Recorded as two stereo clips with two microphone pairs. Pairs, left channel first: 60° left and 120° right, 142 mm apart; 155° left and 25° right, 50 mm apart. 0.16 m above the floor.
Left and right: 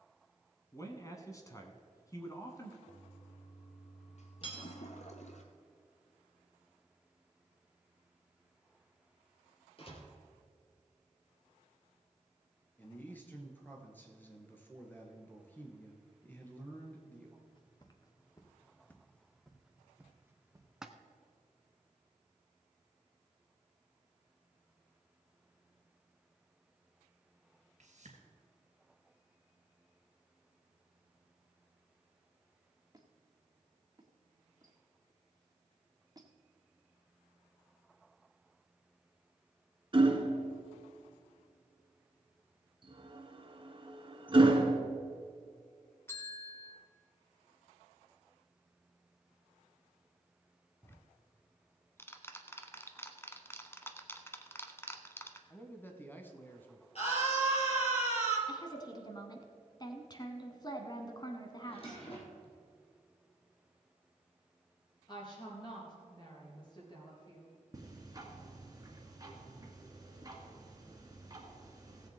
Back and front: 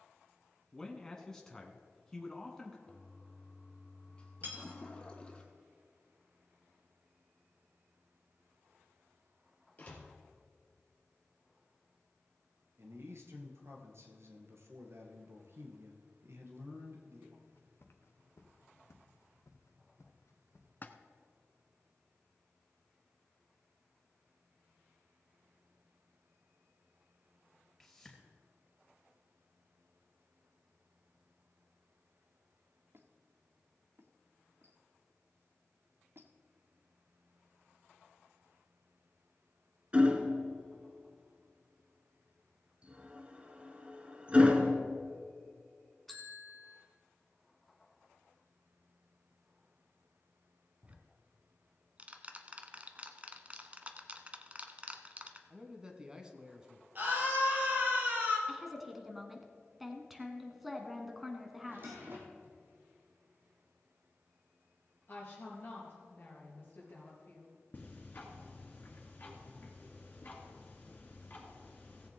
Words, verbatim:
When at his type, he would often in the eastern provinces, and before that in Bohemia, he had learned the I noted that the ice layers were... I hesitated a moment, then turned and fled round the corner of the house. I shall not marry Mister Delafield.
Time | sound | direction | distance
0.7 | a man speaking | 90° left | 1.2 m
2.9 | a toilet flushing | 85° left | 1.4 m
4.4 | cutlery clinking | 15° left | 1.9 m
9.8 | a door slam | 100° left | 2.5 m
12.8 | a man speaking | 15° right | 2 m
17.4 | footsteps | 115° left | 1.7 m
20.8 | a splash | 155° left | 0.7 m
27.8 | a whoosh | 120° right | 2.5 m
32.9 | a squeak | 55° right | 1.8 m
39.9 | hammering | 85° right | 1.2 m
46.1 | a bell | 80° left | 1.6 m
50.8 | ticking | 5° left | 0.8 m
55.5 | a man speaking | 15° left | 1.0 m
57.0 | a scream | 25° left | 4.5 m
58.5 | a woman speaking | 60° left | 1.1 m
61.6 | a drawer | 15° left | 2.5 m
65.1 | a woman speaking | 110° left | 3.5 m
67.7 | ticking | 175° right | 2 m